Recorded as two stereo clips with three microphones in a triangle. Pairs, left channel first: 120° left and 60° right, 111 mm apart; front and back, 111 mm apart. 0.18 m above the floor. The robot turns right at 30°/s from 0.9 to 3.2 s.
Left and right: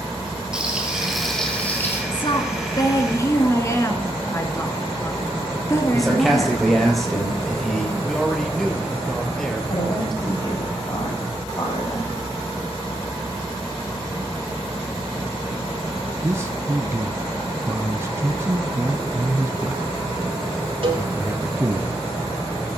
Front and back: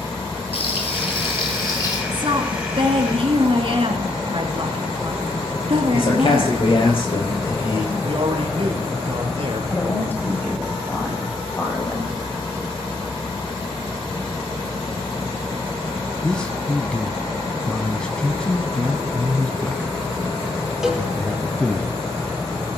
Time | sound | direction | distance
0.5 | frying | 20° left | 4 m
2.1 | a woman speaking | 145° left | 2.5 m
5.9 | a man speaking | 30° left | 5.5 m
8.0 | a man speaking | 155° right | 3 m
9.7 | a woman speaking | 70° left | 7.5 m
16.2 | a man speaking | 70° right | 1.0 m
20.8 | a cowbell | 95° right | 4 m